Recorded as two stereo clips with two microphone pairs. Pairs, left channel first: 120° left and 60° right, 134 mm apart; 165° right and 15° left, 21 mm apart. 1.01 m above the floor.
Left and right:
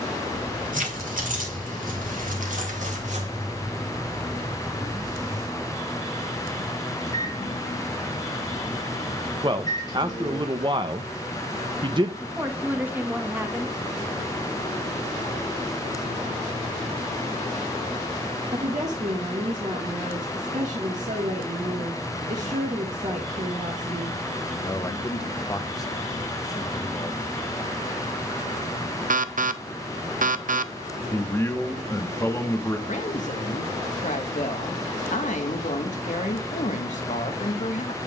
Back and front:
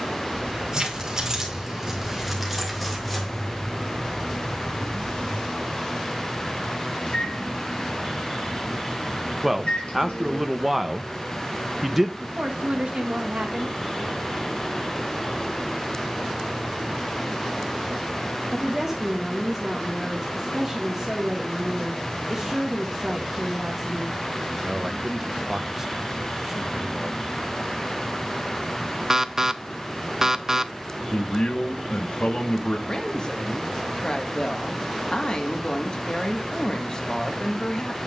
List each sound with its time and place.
0.3 s keys jangling: 40° right, 2.5 m; by 5.5 s 125° right, 3 m
7.1 s a microwave: straight behind, 4 m
9.4 s a man speaking: 60° right, 0.7 m
12.2 s a woman speaking: 15° left, 1.3 m
18.5 s a woman speaking: 60° right, 1.7 m
24.6 s a man speaking: 65° left, 1.0 m
29.1 s an alarm: 55° right, 0.5 m
31.1 s a man speaking: 175° right, 1.3 m
32.9 s a woman speaking: 140° left, 1.6 m